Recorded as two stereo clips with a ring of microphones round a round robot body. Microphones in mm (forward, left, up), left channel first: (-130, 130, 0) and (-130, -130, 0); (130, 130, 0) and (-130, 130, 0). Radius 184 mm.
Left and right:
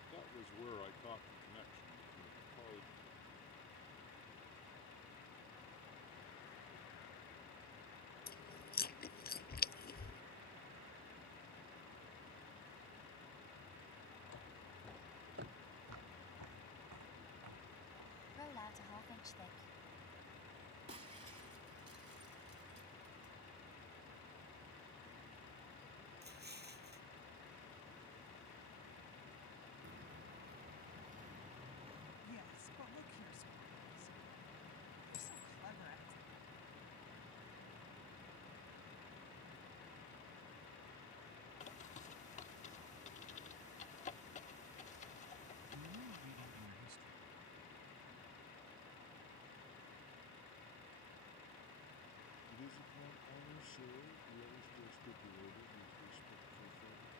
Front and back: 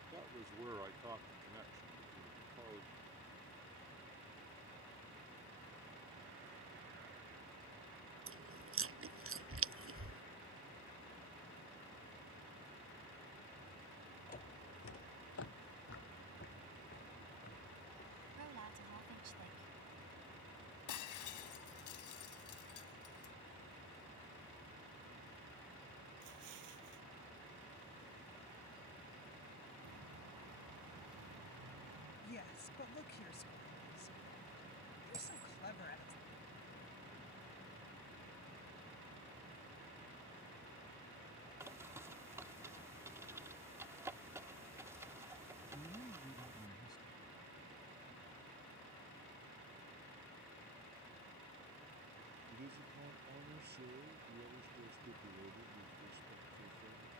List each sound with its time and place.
0.1 s a man speaking: 120° left
8.3 s chewing: 145° left
14.3 s footsteps: 55° left; by 18.3 s 70° right
18.4 s a woman speaking: 165° left
20.9 s breaking glass: 15° right
26.2 s an explosion: 140° right
29.8 s footsteps: 135° right; by 32.1 s 160° right
32.2 s a woman speaking: 50° left
35.1 s a dropped coin: 105° left
41.6 s a bird: 110° left
45.7 s a man speaking: 80° right
52.5 s a man speaking: 130° left